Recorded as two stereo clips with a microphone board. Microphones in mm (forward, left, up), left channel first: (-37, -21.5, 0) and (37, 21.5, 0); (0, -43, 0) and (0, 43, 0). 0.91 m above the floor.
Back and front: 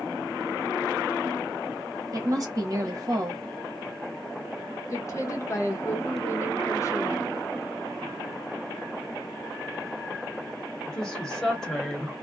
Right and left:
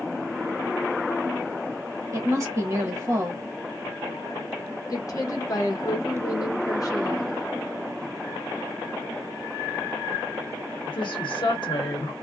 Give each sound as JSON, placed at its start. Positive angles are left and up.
{"t": 2.1, "sound": "a woman speaking", "azimuth_deg": 50, "distance_m": 1.1}
{"t": 4.9, "sound": "a woman speaking", "azimuth_deg": -115, "distance_m": 0.9}
{"t": 10.9, "sound": "a woman speaking", "azimuth_deg": -65, "distance_m": 0.9}